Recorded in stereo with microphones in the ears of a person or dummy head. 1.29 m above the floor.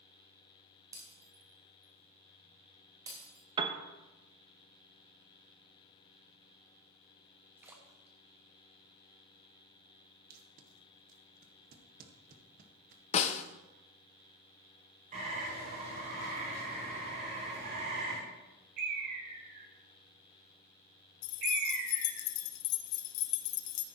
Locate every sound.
0.9 s breaking glass: 20° right (ahead or behind), 1.8 m
3.6 s a piano: 25° right (ahead or behind), 0.9 m
7.6 s a splash: 15° right (ahead or behind), 1.2 m
10.3 s tape being pulled: 50° right (ahead or behind), 1.5 m
13.1 s a snare drum: 40° left (ahead or behind), 0.8 m
15.1 s a bird: 45° right (ahead or behind), 6.5 m
18.8 s a bird: 55° right (ahead or behind), 2.5 m
21.2 s keys jangling: 45° left (ahead or behind), 0.9 m